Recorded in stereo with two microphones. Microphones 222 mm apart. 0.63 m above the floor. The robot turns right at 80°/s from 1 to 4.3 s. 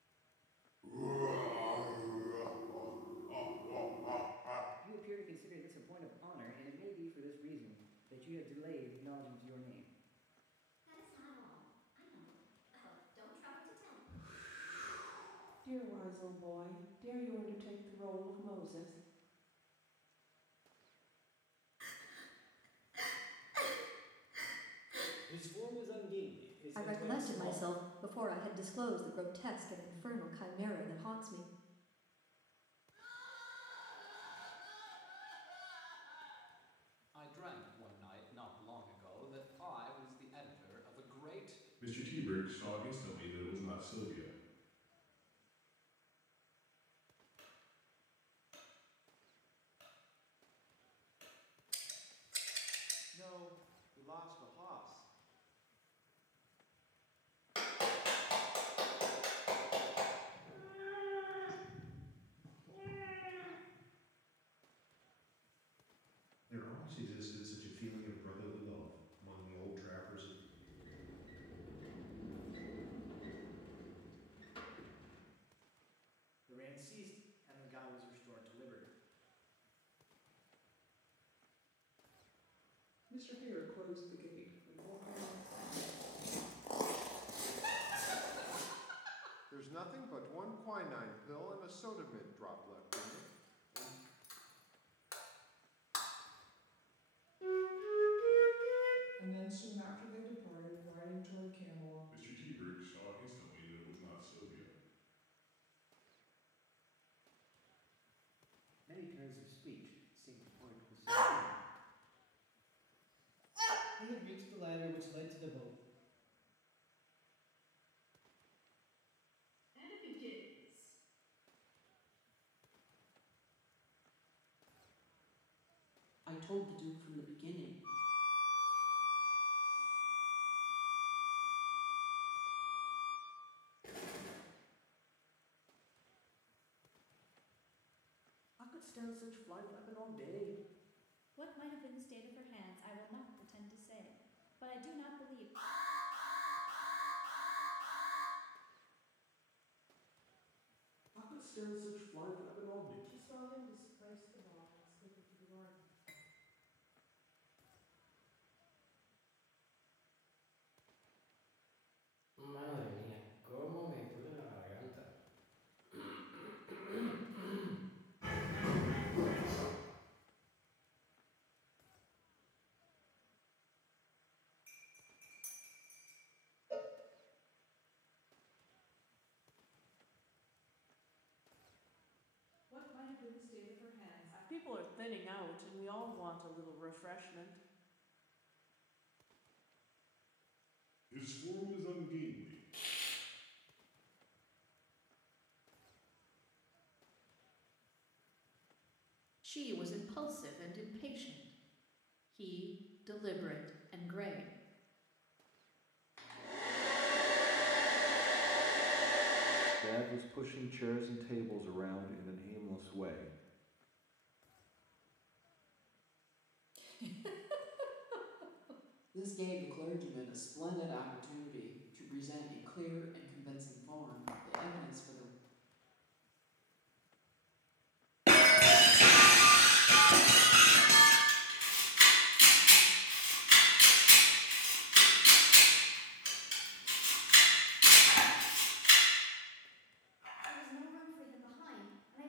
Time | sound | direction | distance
0.8 | laughter | 105° right | 1.1 m
4.8 | a man speaking | 35° right (ahead or behind) | 0.6 m
10.9 | a woman speaking | 70° left (ahead or behind) | 2 m
14.1 | a whoosh | 55° left (ahead or behind) | 1.4 m
15.6 | a woman speaking | 5° right (ahead or behind) | 1.0 m
21.8 | crying | 65° right (ahead or behind) | 0.7 m
25.3 | a man speaking | 15° left (ahead or behind) | 1.2 m
26.8 | a woman speaking | 20° right (ahead or behind) | 0.8 m
32.9 | crying | 20° right (ahead or behind) | 1.6 m
37.1 | a man speaking | centre (ahead or behind) | 1.2 m
41.8 | a man speaking | 65° left (ahead or behind) | 3.5 m
47.4 | a clunk | 35° right (ahead or behind) | 2 m
51.7 | scissors | 65° right (ahead or behind) | 0.7 m
53.1 | a man speaking | 15° right (ahead or behind) | 0.9 m
57.5 | a clap | 25° left (ahead or behind) | 2 m
60.3 | a cat meowing | 10° left (ahead or behind) | 2.0 m
66.5 | a man speaking | 65° left (ahead or behind) | 2.5 m
70.4 | a sliding door | 25° left (ahead or behind) | 0.7 m
76.5 | a man speaking | centre (ahead or behind) | 1.6 m
83.1 | a woman speaking | 25° right (ahead or behind) | 1.2 m
84.8 | footsteps | 55° left (ahead or behind) | 2.5 m
87.6 | laughter | 20° right (ahead or behind) | 0.7 m
89.5 | a man speaking | centre (ahead or behind) | 0.9 m
92.9 | breaking glass | 75° left (ahead or behind) | 0.7 m
97.4 | a flute | 40° left (ahead or behind) | 1.4 m
99.2 | a woman speaking | 50° left (ahead or behind) | 2.5 m
102.1 | a man speaking | 50° left (ahead or behind) | 2.5 m
108.9 | a man speaking | 10° right (ahead or behind) | 1.0 m
111.1 | a shout | 20° right (ahead or behind) | 0.6 m
114.0 | a man speaking | 30° right (ahead or behind) | 1.1 m
119.8 | a woman speaking | 35° left (ahead or behind) | 2.5 m
126.3 | a woman speaking | 25° left (ahead or behind) | 1.3 m
127.8 | a violin | 25° left (ahead or behind) | 1.0 m
133.8 | an explosion | 40° left (ahead or behind) | 0.8 m
138.6 | a man speaking | 5° left (ahead or behind) | 1.1 m
141.4 | a woman speaking | 30° left (ahead or behind) | 0.9 m
145.6 | an alarm | 50° left (ahead or behind) | 1.7 m
151.2 | a man speaking | 40° left (ahead or behind) | 1.6 m
153.0 | a woman speaking | 25° left (ahead or behind) | 2.5 m
156.1 | cutlery clinking | 60° left (ahead or behind) | 0.7 m
162.4 | a cough | 25° right (ahead or behind) | 2.5 m
168.2 | a bird | 15° left (ahead or behind) | 2.5 m
174.7 | cutlery clinking | 5° right (ahead or behind) | 3 m
176.7 | a cowbell | 10° right (ahead or behind) | 0.8 m
182.7 | a woman speaking | 15° left (ahead or behind) | 2 m
184.5 | a woman speaking | 10° left (ahead or behind) | 0.8 m
191.1 | a man speaking | 50° left (ahead or behind) | 1.2 m
192.7 | a hiss | 40° left (ahead or behind) | 0.6 m
199.4 | a woman speaking | centre (ahead or behind) | 1.1 m
206.2 | a hair dryer | 10° left (ahead or behind) | 1.7 m
209.8 | a man speaking | 10° right (ahead or behind) | 0.6 m
216.8 | a giggle | 20° right (ahead or behind) | 0.7 m
219.1 | a woman speaking | 20° left (ahead or behind) | 1.4 m
224.3 | a crack | 25° right (ahead or behind) | 0.6 m
228.3 | breaking glass | 35° right (ahead or behind) | 0.8 m
231.3 | a camera shutter | 65° left (ahead or behind) | 3 m
238.1 | a camera shutter | 75° left (ahead or behind) | 1.3 m
240.5 | a woman speaking | 40° left (ahead or behind) | 2.5 m